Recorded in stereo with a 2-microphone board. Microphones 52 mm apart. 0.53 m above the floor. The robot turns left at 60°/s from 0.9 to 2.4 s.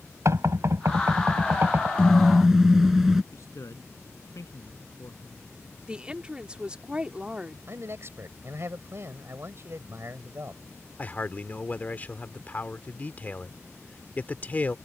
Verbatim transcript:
Stood, thinking for him. The entrance was quite large. I'm an expert, and I have a plan I want you to admire and develop. I hardly know whether I shall have the power to detail it. Yet the tale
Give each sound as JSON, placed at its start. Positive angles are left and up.
{"t": 0.2, "sound": "knocking", "azimuth_deg": -85}
{"t": 2.0, "sound": "a car horn", "side_deg": 20}
{"t": 3.3, "sound": "a man speaking", "side_deg": 75}
{"t": 5.9, "sound": "a woman speaking", "side_deg": -20}
{"t": 7.7, "sound": "a man speaking", "side_deg": -55}
{"t": 11.0, "sound": "a man speaking", "side_deg": 35}